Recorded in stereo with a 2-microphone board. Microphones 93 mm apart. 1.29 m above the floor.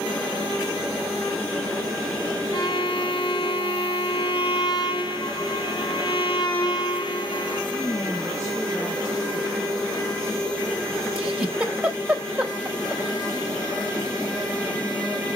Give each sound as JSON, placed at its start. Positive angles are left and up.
{"t": 2.5, "sound": "a violin", "side_deg": 70, "distance_m": 2.0}
{"t": 7.7, "sound": "a woman speaking", "side_deg": 15, "distance_m": 1.5}
{"t": 11.2, "sound": "a giggle", "side_deg": -10, "distance_m": 3.5}